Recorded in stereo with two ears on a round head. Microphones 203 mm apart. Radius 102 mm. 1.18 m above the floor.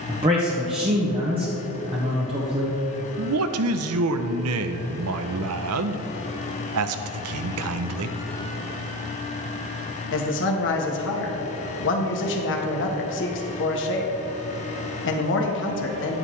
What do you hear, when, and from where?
0.1 s a man speaking: 25° right (ahead or behind), 1.1 m
3.2 s a man speaking: 70° right (ahead or behind), 0.6 m
10.1 s a man speaking: 55° left (ahead or behind), 1.2 m